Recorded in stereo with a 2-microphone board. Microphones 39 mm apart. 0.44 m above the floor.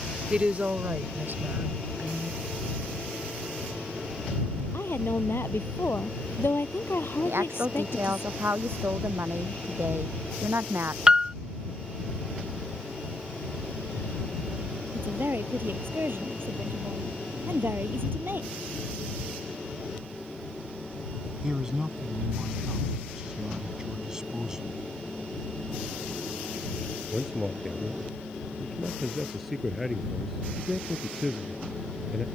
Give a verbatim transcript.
It is all right, Miss Brown. I had known that before, though I think I hardly the actual expected details of how you stole the money today do not match. It's a very pretty excursion, said Winterbourne, and very easy to make. There is nothing in my house which is not at your disposal. One small cabinet, which might possess a secret hiding place, is there for the chisel.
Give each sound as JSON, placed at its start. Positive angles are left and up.
{"t": 0.3, "sound": "a woman speaking", "side_deg": -25}
{"t": 4.7, "sound": "a woman speaking", "side_deg": 80}
{"t": 7.2, "sound": "a woman speaking", "side_deg": -80}
{"t": 11.1, "sound": "a piano", "side_deg": -20}
{"t": 14.9, "sound": "a woman speaking", "side_deg": -65}
{"t": 21.4, "sound": "a man speaking", "side_deg": -15}
{"t": 27.1, "sound": "a man speaking", "side_deg": 0}